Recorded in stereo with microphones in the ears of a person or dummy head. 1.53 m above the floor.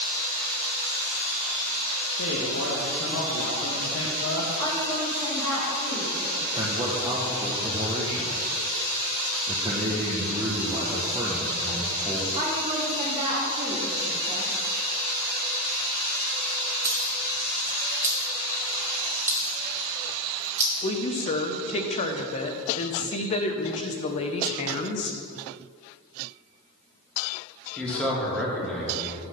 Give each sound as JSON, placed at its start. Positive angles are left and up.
{"t": 2.1, "sound": "a man speaking", "side_deg": 80, "distance_m": 1.6}
{"t": 4.6, "sound": "a woman speaking", "side_deg": 20, "distance_m": 3.5}
{"t": 6.5, "sound": "a man speaking", "side_deg": -25, "distance_m": 1.0}
{"t": 12.3, "sound": "a woman speaking", "side_deg": -25, "distance_m": 1.3}
{"t": 16.9, "sound": "a dropped coin", "side_deg": -20, "distance_m": 1.5}
{"t": 20.8, "sound": "a woman speaking", "side_deg": 40, "distance_m": 0.8}
{"t": 27.8, "sound": "a man speaking", "side_deg": 5, "distance_m": 2.0}